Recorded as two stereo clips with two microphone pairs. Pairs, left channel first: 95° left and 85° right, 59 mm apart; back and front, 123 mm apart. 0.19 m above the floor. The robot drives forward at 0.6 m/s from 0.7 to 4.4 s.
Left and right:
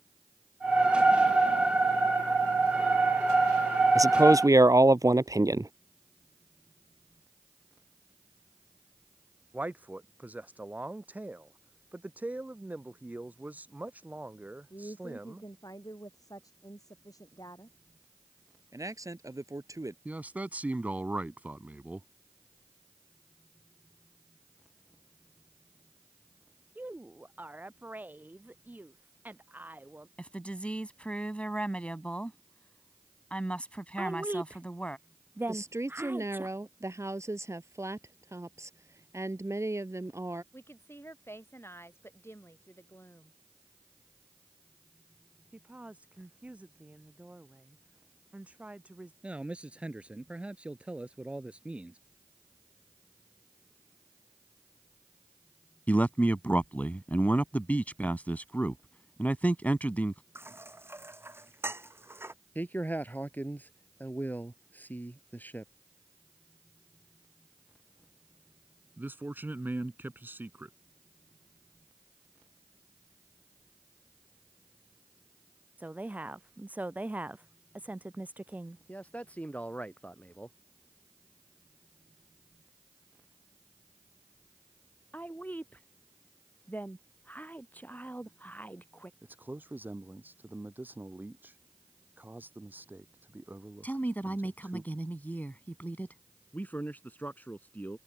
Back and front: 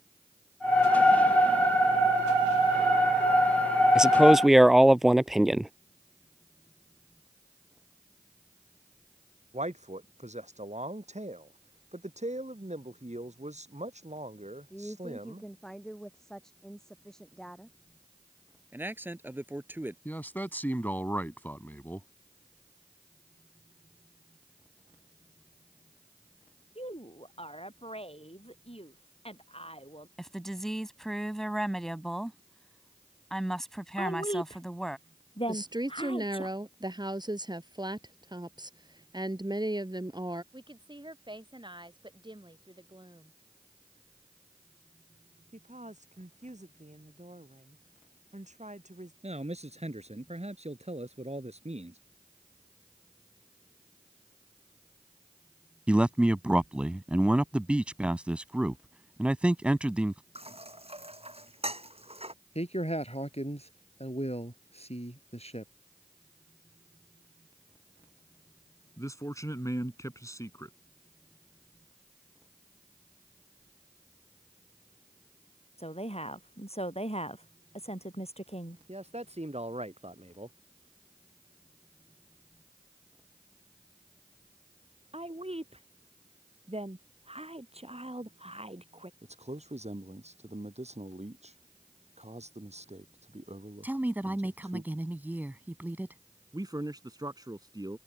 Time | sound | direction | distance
4.0 | a man speaking | 85° right | ?
9.5 | a man speaking | 20° right | ?
14.7 | a woman speaking | 90° left | ?
18.7 | a man speaking | 75° right | ?
20.1 | a man speaking | 120° right | ?
26.8 | a woman speaking | 145° right | ?
30.2 | a woman speaking | 100° left | ?
34.0 | a woman speaking | 140° right | ?
35.5 | a woman speaking | 55° right | ?
40.5 | a woman speaking | 50° left | ?
45.5 | a woman speaking | 20° right | ?
49.2 | a man speaking | 15° right | ?
55.9 | a man speaking | 70° left | ?
60.4 | dishes clattering | 40° right | ?
62.5 | a man speaking | 155° left | ?
69.0 | a man speaking | 125° right | ?
75.8 | a woman speaking | 150° right | ?
78.9 | a man speaking | 30° left | ?
85.1 | a woman speaking | 35° left | ?
89.2 | a man speaking | 25° right | ?
93.8 | a woman speaking | 65° left | ?
96.5 | a man speaking | 45° left | ?